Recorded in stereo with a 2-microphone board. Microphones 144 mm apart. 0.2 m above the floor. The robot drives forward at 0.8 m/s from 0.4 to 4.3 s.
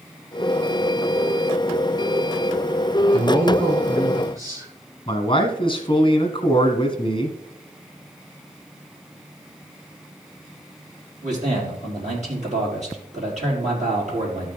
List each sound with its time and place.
3.1 s a man speaking: 35° right (ahead or behind), 1.6 m; by 4.7 s 25° right (ahead or behind), 2.5 m
5.1 s a man speaking: 35° left (ahead or behind), 1.3 m
11.2 s a man speaking: 55° right (ahead or behind), 4.5 m